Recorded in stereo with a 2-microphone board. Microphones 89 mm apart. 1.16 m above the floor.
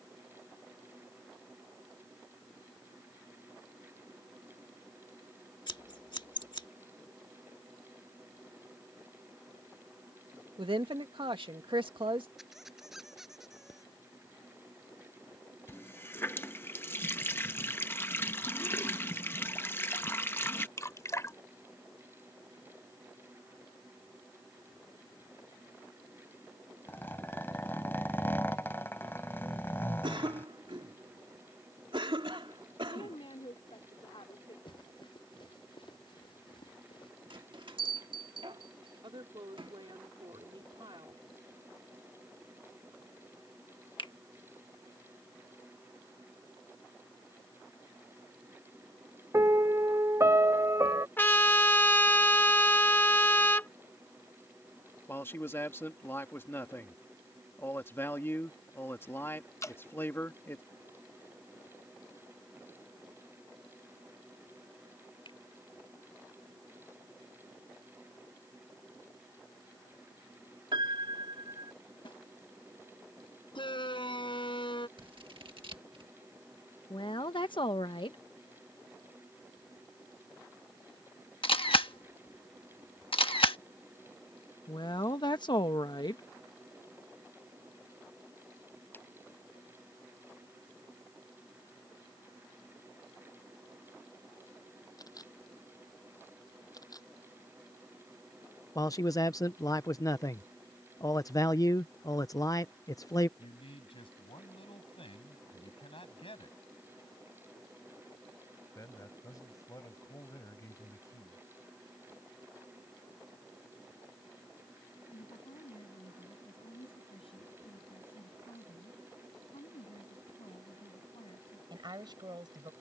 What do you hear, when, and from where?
5.7 s scissors: 55° left (ahead or behind)
10.6 s a woman speaking: 70° right (ahead or behind)
12.4 s a squeak: 5° right (ahead or behind)
13.7 s a pop: 55° left (ahead or behind)
15.7 s a running tap: 25° left (ahead or behind)
20.8 s dripping: 35° left (ahead or behind)
26.9 s a zipper: 25° left (ahead or behind)
30.0 s a cough: 70° right (ahead or behind)
32.9 s a woman speaking: 80° left
34.6 s running footsteps: 60° left (ahead or behind); by 37.1 s 65° left (ahead or behind)
37.3 s a bell: 65° right (ahead or behind)
39.0 s a woman speaking: 70° right (ahead or behind)
44.0 s a finger snap: 65° left (ahead or behind)
49.3 s a piano: 35° right (ahead or behind)
51.2 s a trumpet: 25° left (ahead or behind)
55.1 s a man speaking: 25° left (ahead or behind)
59.6 s dripping: 35° left (ahead or behind)
65.2 s a finger snap: 70° left (ahead or behind)
70.7 s a piano: 70° right (ahead or behind)
72.0 s a snare drum: 70° left (ahead or behind)
73.5 s a shout: 65° left (ahead or behind)
75.0 s scissors: 70° right (ahead or behind)
76.9 s a woman speaking: 65° left (ahead or behind)
81.4 s a camera shutter: 80° left
84.7 s a woman speaking: 55° left (ahead or behind)
88.9 s a clap: 25° left (ahead or behind)
95.0 s a camera shutter: 45° left (ahead or behind)
98.8 s a man speaking: 40° left (ahead or behind)
103.4 s a man speaking: 85° left
108.8 s a man speaking: 40° left (ahead or behind)
115.1 s a woman speaking: 85° left
121.7 s a woman speaking: 55° right (ahead or behind)